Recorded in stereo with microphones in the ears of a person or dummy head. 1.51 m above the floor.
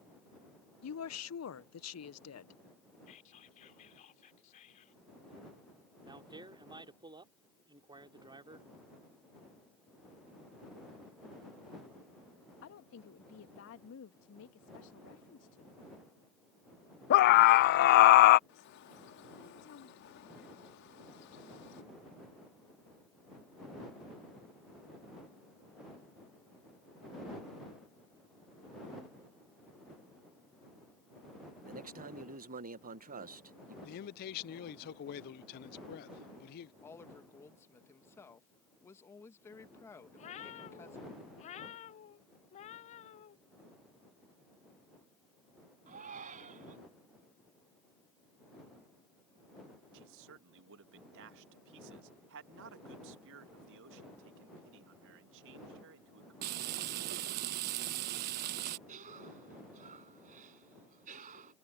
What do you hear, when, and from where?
0.8 s a woman speaking: 80° left
3.1 s whispering: 40° left (ahead or behind)
6.0 s a man speaking: 25° right (ahead or behind)
12.6 s a woman speaking: 70° left (ahead or behind)
17.1 s a scream: 55° left (ahead or behind)
18.5 s a bird: 60° left (ahead or behind)
31.6 s a man speaking: 45° right (ahead or behind)
33.9 s a man speaking: 55° left (ahead or behind)
36.8 s a woman speaking: 15° left (ahead or behind)
40.2 s a cat meowing: 30° left (ahead or behind)
45.9 s a shout: 40° right (ahead or behind)
49.9 s a man speaking: 70° right (ahead or behind)
56.4 s frying: 50° right (ahead or behind)
58.9 s a cough: 40° right (ahead or behind)